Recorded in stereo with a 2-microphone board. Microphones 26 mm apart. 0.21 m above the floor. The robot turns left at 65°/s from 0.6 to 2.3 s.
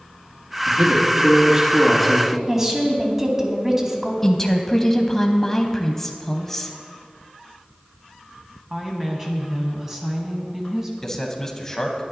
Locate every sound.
0.7 s a man speaking: 90° right, 3 m; by 2.4 s 160° left, 3 m
2.5 s a woman speaking: 15° right (ahead or behind), 1.9 m
4.2 s a woman speaking: 15° left (ahead or behind), 1.0 m
8.7 s a woman speaking: 15° right (ahead or behind), 1.5 m
11.0 s a man speaking: 20° left (ahead or behind), 1.3 m